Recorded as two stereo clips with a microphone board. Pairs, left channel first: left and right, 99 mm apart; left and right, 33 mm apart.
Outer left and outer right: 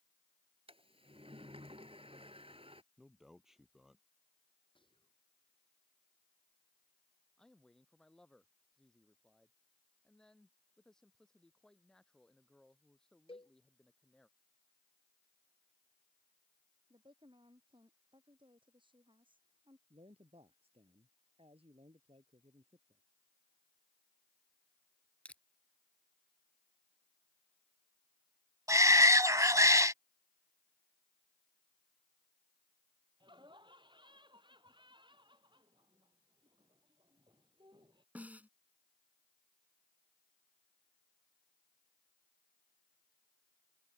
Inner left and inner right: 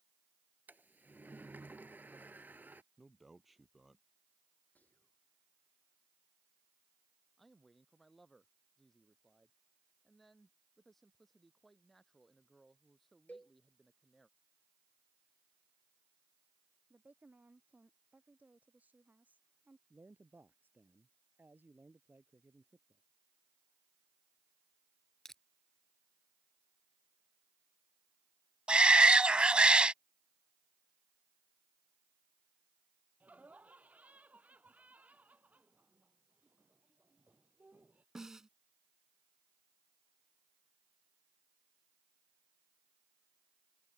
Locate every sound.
0.7 s a sliding door: 70° right (ahead or behind)
3.0 s a man speaking: 5° right (ahead or behind)
4.8 s whispering: 55° left (ahead or behind)
7.4 s a man speaking: 5° left (ahead or behind)
13.3 s a cowbell: 65° left (ahead or behind)
16.9 s a woman speaking: 55° right (ahead or behind)
19.9 s a man speaking: 75° right (ahead or behind)
25.2 s crushing: 10° left (ahead or behind)
28.7 s a shout: 35° right (ahead or behind)
33.2 s laughter: 50° right (ahead or behind)
38.1 s a snare drum: 15° right (ahead or behind)